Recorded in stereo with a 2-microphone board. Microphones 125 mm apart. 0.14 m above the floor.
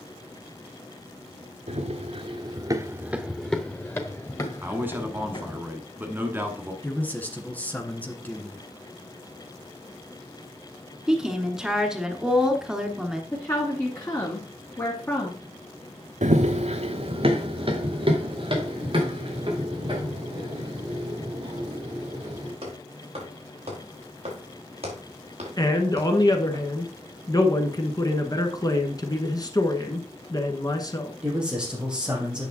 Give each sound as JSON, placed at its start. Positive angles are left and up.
{"t": 1.7, "sound": "running footsteps", "side_deg": -70, "distance_m": 1.1}
{"t": 4.6, "sound": "a man speaking", "side_deg": -15, "distance_m": 1.3}
{"t": 6.8, "sound": "a man speaking", "side_deg": 15, "distance_m": 1.3}
{"t": 11.1, "sound": "a woman speaking", "side_deg": -5, "distance_m": 1.2}
{"t": 13.3, "sound": "a woman speaking", "side_deg": 25, "distance_m": 1.5}
{"t": 16.2, "sound": "running footsteps", "side_deg": -80, "distance_m": 0.6}
{"t": 22.6, "sound": "footsteps", "side_deg": -50, "distance_m": 5.5}
{"t": 25.6, "sound": "a man speaking", "side_deg": 35, "distance_m": 1.2}
{"t": 31.2, "sound": "a man speaking", "side_deg": -10, "distance_m": 3.5}